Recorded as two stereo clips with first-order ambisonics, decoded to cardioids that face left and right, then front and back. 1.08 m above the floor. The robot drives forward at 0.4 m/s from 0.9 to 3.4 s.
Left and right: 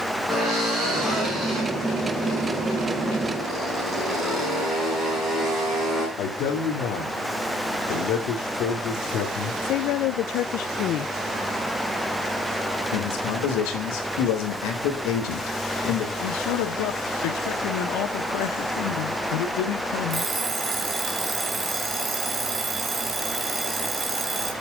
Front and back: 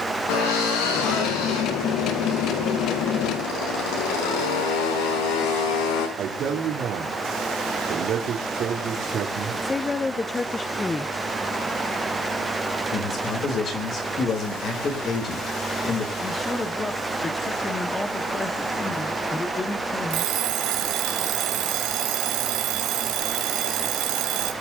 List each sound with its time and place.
0.3 s a drill: 5° right, 8 m
6.2 s a man speaking: 130° left, 3 m
9.6 s a woman speaking: 75° left, 0.6 m
12.9 s a man speaking: 65° left, 3.5 m
16.2 s a man speaking: 75° left, 1.8 m
20.1 s an alarm clock: 165° right, 2.0 m